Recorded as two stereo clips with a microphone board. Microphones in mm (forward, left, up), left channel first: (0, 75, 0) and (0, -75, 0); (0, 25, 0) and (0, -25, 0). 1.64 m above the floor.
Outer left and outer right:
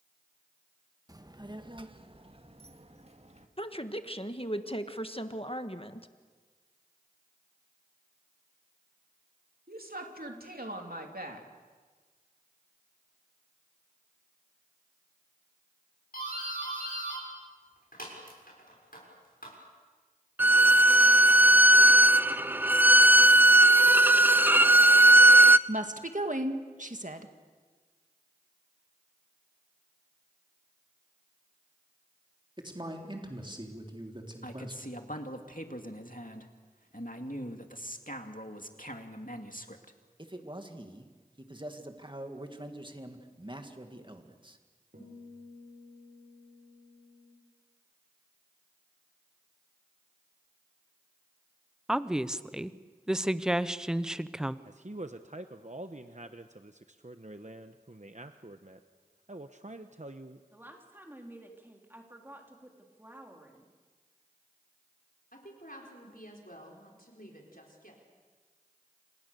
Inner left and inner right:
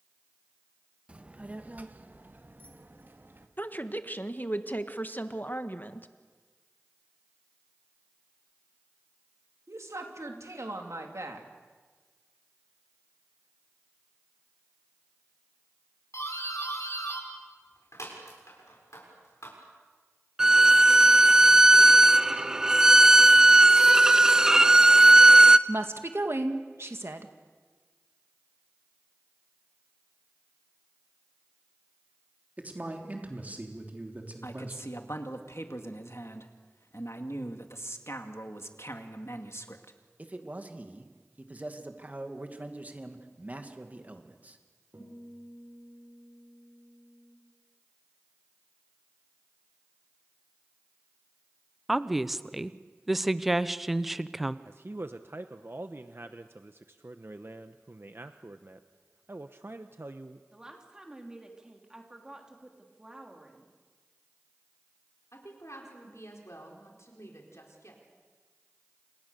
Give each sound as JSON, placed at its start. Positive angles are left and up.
{"t": 1.1, "sound": "a child speaking", "side_deg": -25, "distance_m": 1.3}
{"t": 3.6, "sound": "a woman speaking", "side_deg": 40, "distance_m": 1.5}
{"t": 9.7, "sound": "a woman speaking", "side_deg": -85, "distance_m": 3.0}
{"t": 16.1, "sound": "a doorbell", "side_deg": 75, "distance_m": 7.0}
{"t": 20.4, "sound": "a violin", "side_deg": -15, "distance_m": 0.7}
{"t": 25.7, "sound": "a woman speaking", "side_deg": -60, "distance_m": 1.9}
{"t": 32.6, "sound": "a man speaking", "side_deg": -30, "distance_m": 3.5}
{"t": 34.4, "sound": "a man speaking", "side_deg": 65, "distance_m": 2.5}
{"t": 40.2, "sound": "a man speaking", "side_deg": -35, "distance_m": 2.5}
{"t": 44.9, "sound": "a guitar", "side_deg": -80, "distance_m": 5.5}
{"t": 51.9, "sound": "a woman speaking", "side_deg": -5, "distance_m": 0.7}
{"t": 54.6, "sound": "a man speaking", "side_deg": -50, "distance_m": 0.9}
{"t": 60.5, "sound": "a woman speaking", "side_deg": -15, "distance_m": 3.5}
{"t": 65.3, "sound": "a woman speaking", "side_deg": 70, "distance_m": 4.5}